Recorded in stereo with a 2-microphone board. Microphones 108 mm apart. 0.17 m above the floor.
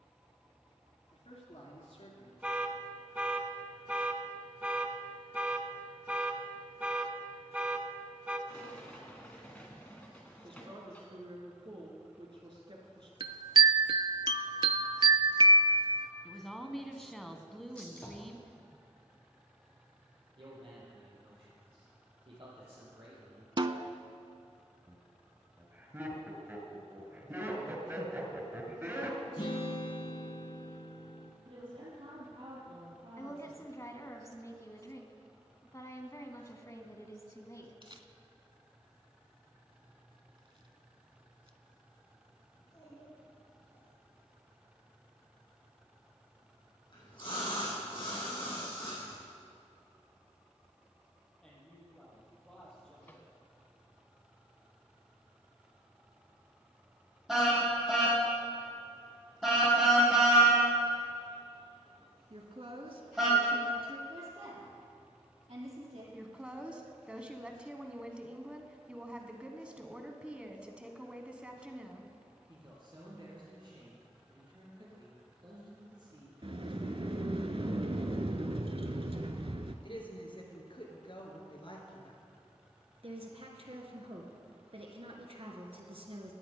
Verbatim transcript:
First line is circle. The start is through the full, which will step the It was all made of shells, blue and green. The old man had many emotions. He felt that some greatly. I will get some dried herbs and make you a drink, but I am very much afraid that it is too late. Your clothes, those you left here, where's that? And this is it. Your clothes, those you left here when you went to England, you will have the goodness to order Pierre to take away this afternoon. He felt so embarrassed and ashamed that he turned quickly, plunged into the sea. It isn't as if we couldn't go when we like to. There is a pack trail from Hope, but it cannot be traveled till the snow is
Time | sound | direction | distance
1.1 | a man speaking | 60° left (ahead or behind) | 3 m
2.4 | an alarm | 10° right (ahead or behind) | 0.9 m
8.5 | a rattle | 15° left (ahead or behind) | 2 m
10.4 | a woman speaking | 45° right (ahead or behind) | 3 m
13.2 | a chime | 50° right (ahead or behind) | 0.5 m
16.2 | a woman speaking | centre (ahead or behind) | 1.1 m
17.8 | a gunshot | 10° left (ahead or behind) | 4 m
20.4 | a man speaking | 50° right (ahead or behind) | 5.5 m
23.6 | a snare drum | 45° right (ahead or behind) | 0.5 m
24.9 | laughter | 20° right (ahead or behind) | 2.5 m
29.4 | a guitar | 50° left (ahead or behind) | 1.4 m
31.4 | a woman speaking | 50° right (ahead or behind) | 5 m
33.2 | a woman speaking | 30° left (ahead or behind) | 1.2 m
37.8 | a camera shutter | 45° right (ahead or behind) | 0.7 m
42.5 | a child speaking | 25° left (ahead or behind) | 4.5 m
46.9 | a splash | 45° left (ahead or behind) | 5.5 m
51.4 | a man speaking | 5° left (ahead or behind) | 4.5 m
53.1 | a microwave | 20° left (ahead or behind) | 1.4 m
57.3 | a car horn | 5° right (ahead or behind) | 4 m
62.3 | a woman speaking | 50° right (ahead or behind) | 1.6 m
64.1 | a woman speaking | 65° right (ahead or behind) | 5 m
66.1 | a woman speaking | 10° right (ahead or behind) | 1.2 m
72.5 | a man speaking | 40° right (ahead or behind) | 4 m
76.4 | a sliding door | 55° right (ahead or behind) | 0.8 m
79.8 | a woman speaking | 50° left (ahead or behind) | 2.5 m
83.0 | a woman speaking | 55° right (ahead or behind) | 2 m